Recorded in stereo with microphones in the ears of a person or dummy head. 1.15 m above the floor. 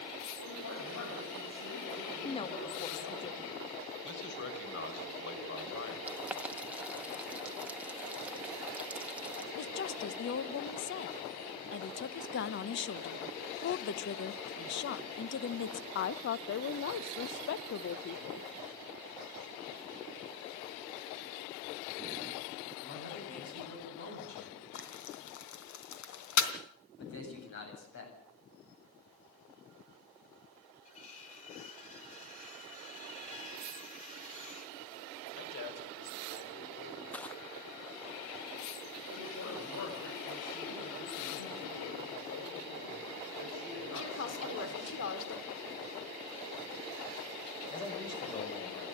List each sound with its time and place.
0.4 s a man speaking: 80° left, 8 m
2.2 s a woman speaking: 20° left (ahead or behind), 0.6 m
4.0 s a man speaking: 75° left (ahead or behind), 4.5 m
6.1 s boiling: centre (ahead or behind), 0.7 m
9.6 s a woman speaking: 55° left (ahead or behind), 0.9 m
15.9 s a woman speaking: 55° left (ahead or behind), 0.5 m
22.8 s a man speaking: 60° left (ahead or behind), 8.5 m
24.8 s frying: 75° left (ahead or behind), 3.5 m
27.0 s a man speaking: 60° left (ahead or behind), 7.5 m
30.9 s cutlery clinking: 35° left (ahead or behind), 1.9 m
35.4 s a man speaking: 70° left (ahead or behind), 4.5 m
37.1 s crushing: centre (ahead or behind), 0.7 m
39.1 s a man speaking: 70° left (ahead or behind), 6 m
44.0 s a woman speaking: 75° left (ahead or behind), 4.5 m
47.7 s a man speaking: 20° left (ahead or behind), 4.5 m